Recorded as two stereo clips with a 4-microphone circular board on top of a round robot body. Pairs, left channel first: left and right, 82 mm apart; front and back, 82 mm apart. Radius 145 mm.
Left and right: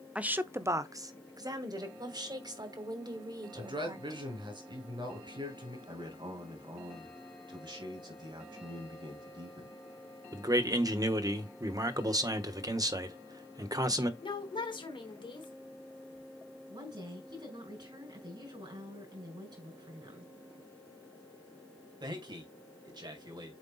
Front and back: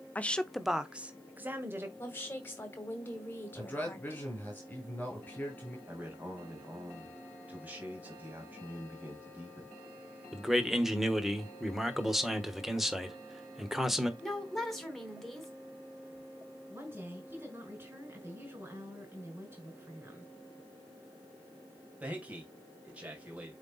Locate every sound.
0.1 s a woman speaking: 35° right, 0.9 m; by 1.9 s 120° right, 1.9 m
2.0 s a woman speaking: 65° right, 2 m
3.5 s a man speaking: 70° right, 4.5 m
5.9 s a man speaking: 110° right, 3.5 m
10.3 s a man speaking: 95° right, 1.4 m
14.2 s a woman speaking: 85° left, 3 m
16.7 s a woman speaking: 115° right, 5 m
22.0 s a man speaking: 110° right, 3.5 m